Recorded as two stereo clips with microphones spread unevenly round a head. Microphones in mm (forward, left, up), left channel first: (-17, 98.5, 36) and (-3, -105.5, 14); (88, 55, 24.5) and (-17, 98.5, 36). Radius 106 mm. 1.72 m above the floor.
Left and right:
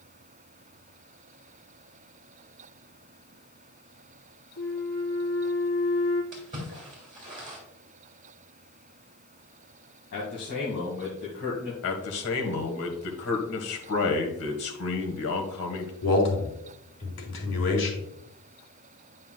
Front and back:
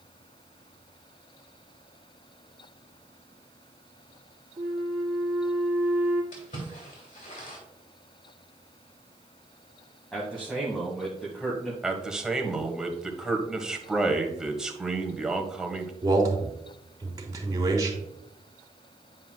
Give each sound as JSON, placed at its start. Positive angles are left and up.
{"t": 4.6, "sound": "a flute", "azimuth_deg": 90, "distance_m": 3.0}
{"t": 6.3, "sound": "a splash", "azimuth_deg": -30, "distance_m": 2.5}
{"t": 10.1, "sound": "a man speaking", "azimuth_deg": 60, "distance_m": 2.5}
{"t": 11.8, "sound": "a man speaking", "azimuth_deg": 70, "distance_m": 1.6}
{"t": 16.0, "sound": "a man speaking", "azimuth_deg": 100, "distance_m": 3.5}